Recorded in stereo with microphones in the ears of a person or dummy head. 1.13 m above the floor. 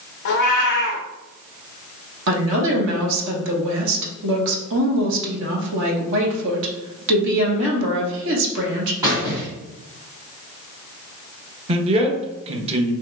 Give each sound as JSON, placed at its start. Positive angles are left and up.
{"t": 0.2, "sound": "a cat meowing", "side_deg": 55, "distance_m": 0.6}
{"t": 2.3, "sound": "a woman speaking", "side_deg": -65, "distance_m": 1.1}
{"t": 9.0, "sound": "a squeak", "side_deg": -25, "distance_m": 1.9}
{"t": 11.7, "sound": "a man speaking", "side_deg": -30, "distance_m": 0.8}